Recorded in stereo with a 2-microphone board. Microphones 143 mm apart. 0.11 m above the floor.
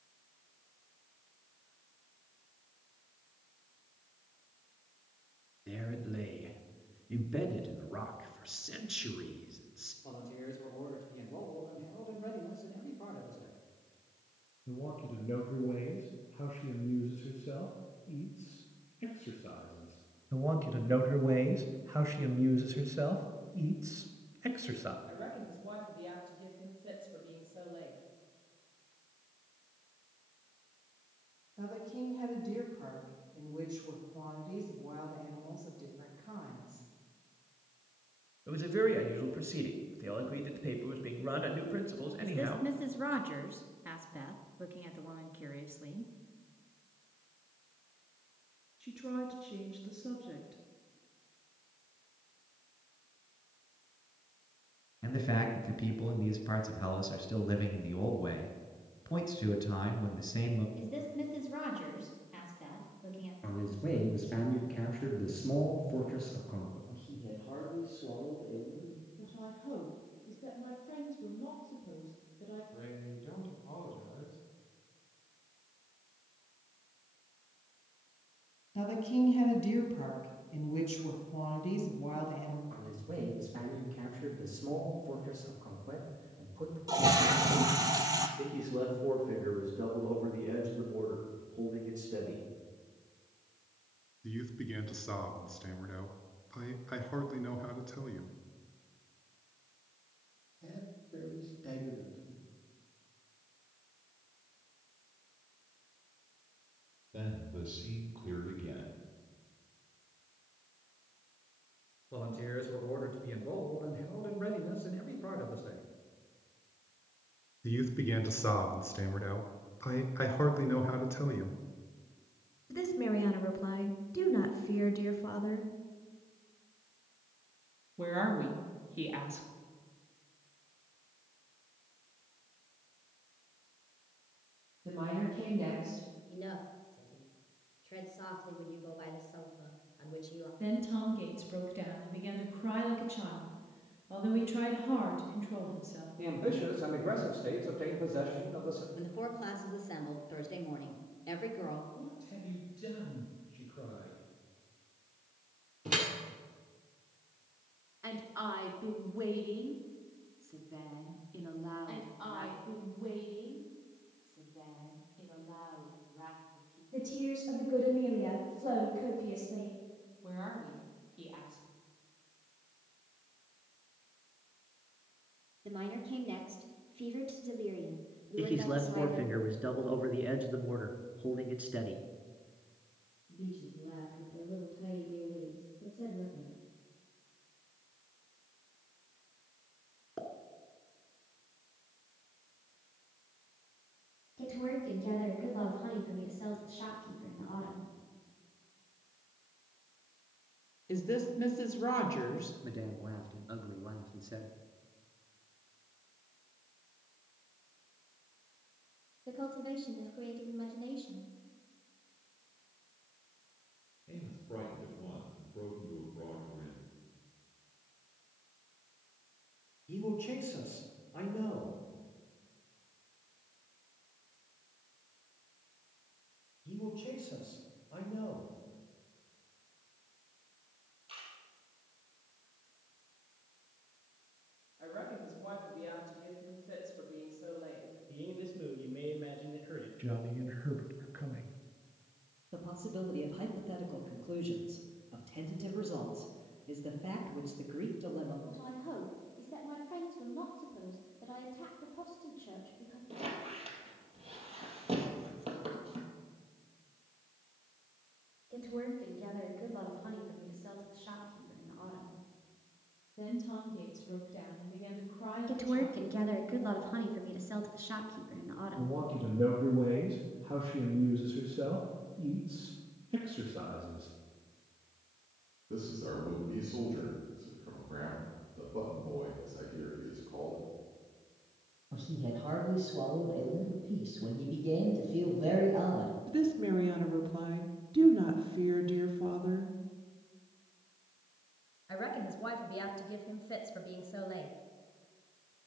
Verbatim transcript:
There it lay, embedded in the rock for centuries and s- I want you to note her ways, how she amuses herself, eats, exercises. I want you to note her ways, how she amuses herself, eats, exercise. It was a very unusual proceeding. They all agreed that the paper was being run on new principles Is this anyhow. Missus Rogers? Asked Beth, looking at the woman curiously. And the fact that the people in these parts of Hellas are still living in the old way points to a time when the same mo- Is this Missus Rogers? Asked Beth, looking at. On his way, the Spaniard captured the small fortress of Conco. He had hardly swaddled in. What I hope is that my friends will not suppose that I. They don't apologize. Now, the king had a deer park in which were quantities of wild animals. On his way, the Spaniard captured the small fortress of Conquet and put the Pinky's left forefinger is doubled over the edge of the border, holding it steady. The youth began to sob and stammered out, I, I hardly know how to tell you. head fairly staggered under him. Then the scene cleared again. Volunteers were ordered to be enrolled and held in readiness in every part of the state. The youth began to sob and stammered out, I, I hardly know how to tell you. To this Mariana replied, Do not fear, dear father. Where are we? He asked. The miner came next. Enough, said he. Tread softly when you go by the sofa on which you lie. Then Tom Gates broke down and began to cry like a child, although he tried hard to control himself. The ambitious and aggressive states obtained possession of the. When the four classes assembled Thursday morning, every girl. What have you done? She cried. And I've been waiting, said Van in a loud. And I've been waiting, said Van in a loud, wrathful key. The tears of the good Amelia flowed copiously. Where are we? He asked. The miner came next, fevered to delirium. Pinky's left forefinger was doubled over the edge of the border, holding it steady. Beatrice laughed with their little tiny bare lips, but said nothing. Get to work and gather a good lot of honey for me to sell to the shopkeeper in the autumn. Is this Missus Rogers? Madame laughed an ugly laugh and said, The cultivation of creative imagination. Amos brightened at once and broke into a broad grin. He will chase us, I know. He will chase us, I know. I reckon his wife will be out to give him fits for being so late. Being in this mood, you may imagine it hurted. Johnny and Herbert are coming. The possibility of hypothetical conclusions, of tentative results, is the fact which the Greek dilemma. What I hope is that my friends will not suppose that I attack the Protestant church because. Get to work and gather a good lot of honey for me to sell to the shopkeeper in the autumn. Then Tom Gates broke down and began to cry like a child. Get to work and gather a good lot of honey for me to sell to the shopkeeper in the autumn. I want you to note her ways, how she amuses herself, eats, exercises. This is our would-be soldier, said Colonel Graham, the button boy, as I hear he is called. He had hardly swallowed a little piece when he began to feel very odd. To this Mariana replied, Do not fear, dear father. I reckon his wife will be out to give him fits for being so late.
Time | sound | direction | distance
5.7 | a man speaking | centre (ahead or behind) | 1.5 m
10.0 | a man speaking | 20° left (ahead or behind) | 2.5 m
14.7 | a man speaking | 45° left (ahead or behind) | 2.5 m
20.3 | a man speaking | 20° right (ahead or behind) | 1.3 m
25.1 | a woman speaking | 35° right (ahead or behind) | 3 m
31.6 | a woman speaking | 30° right (ahead or behind) | 4.5 m
38.5 | a man speaking | 20° right (ahead or behind) | 1.4 m
42.2 | a woman speaking | 15° right (ahead or behind) | 1.3 m
48.8 | a woman speaking | 5° right (ahead or behind) | 1.3 m
55.0 | a man speaking | 25° left (ahead or behind) | 1.4 m
60.8 | a woman speaking | 5° right (ahead or behind) | 3 m
63.4 | a man speaking | centre (ahead or behind) | 1.7 m
66.9 | a man speaking | 15° left (ahead or behind) | 2.5 m
69.2 | a woman speaking | 50° left (ahead or behind) | 4 m
72.7 | a man speaking | 40° left (ahead or behind) | 3.5 m
78.8 | a woman speaking | 40° left (ahead or behind) | 2.5 m
82.7 | a man speaking | 60° right (ahead or behind) | 4.5 m
86.9 | a toilet flushing | 25° right (ahead or behind) | 1.0 m
88.4 | a man speaking | 55° right (ahead or behind) | 4.5 m
94.2 | a man speaking | 5° left (ahead or behind) | 1.2 m
100.6 | a man speaking | 5° left (ahead or behind) | 3.5 m
107.1 | a man speaking | 60° right (ahead or behind) | 3.5 m
112.1 | a man speaking | 15° left (ahead or behind) | 1.8 m
117.6 | a man speaking | 15° left (ahead or behind) | 1.2 m
122.7 | a woman speaking | 25° left (ahead or behind) | 1.2 m
128.0 | a woman speaking | 20° right (ahead or behind) | 1.9 m
134.8 | a woman speaking | 30° right (ahead or behind) | 3.5 m
136.3 | a woman speaking | 25° left (ahead or behind) | 1.8 m
140.6 | a woman speaking | 15° right (ahead or behind) | 2.5 m
146.2 | a man speaking | 70° right (ahead or behind) | 5 m
148.9 | a woman speaking | 25° left (ahead or behind) | 1.6 m
152.0 | a man speaking | 25° left (ahead or behind) | 2 m
155.8 | dripping | 55° right (ahead or behind) | 2.0 m
158.0 | a woman speaking | 20° right (ahead or behind) | 1.7 m
161.9 | a woman speaking | 5° right (ahead or behind) | 4.5 m
166.9 | a woman speaking | 60° right (ahead or behind) | 5.5 m
170.2 | a woman speaking | 5° right (ahead or behind) | 3.5 m
175.7 | a woman speaking | 40° right (ahead or behind) | 1.6 m
178.4 | a man speaking | 10° right (ahead or behind) | 1.2 m
183.3 | a woman speaking | 45° left (ahead or behind) | 5 m
190.2 | a pop | centre (ahead or behind) | 1.3 m
194.4 | a woman speaking | 45° left (ahead or behind) | 5.5 m
200.9 | a woman speaking | 20° left (ahead or behind) | 1.6 m
202.6 | a man speaking | 25° right (ahead or behind) | 1.3 m
209.3 | a woman speaking | 35° right (ahead or behind) | 2.5 m
214.1 | a man speaking | 20° left (ahead or behind) | 2.0 m
219.9 | a man speaking | 15° left (ahead or behind) | 2.5 m
226.7 | a man speaking | 30° left (ahead or behind) | 3.5 m
231.1 | a camera shutter | 40° right (ahead or behind) | 3 m
234.8 | a woman speaking | 55° right (ahead or behind) | 6 m
238.1 | a man speaking | 25° right (ahead or behind) | 1.5 m
240.0 | a man speaking | 15° right (ahead or behind) | 1.4 m
242.5 | a man speaking | 45° right (ahead or behind) | 2.5 m
248.4 | a woman speaking | 15° left (ahead or behind) | 3 m
253.1 | a squeak | 45° right (ahead or behind) | 1.8 m
258.5 | a woman speaking | 75° right (ahead or behind) | 5.5 m
263.2 | a woman speaking | 50° left (ahead or behind) | 5.5 m
265.5 | a woman speaking | 20° right (ahead or behind) | 1.4 m
268.8 | a man speaking | 35° right (ahead or behind) | 3.5 m
275.7 | a man speaking | 55° right (ahead or behind) | 5 m
281.9 | a man speaking | 45° right (ahead or behind) | 3 m
286.3 | a woman speaking | 35° right (ahead or behind) | 1.3 m
291.9 | a woman speaking | 20° left (ahead or behind) | 1.1 m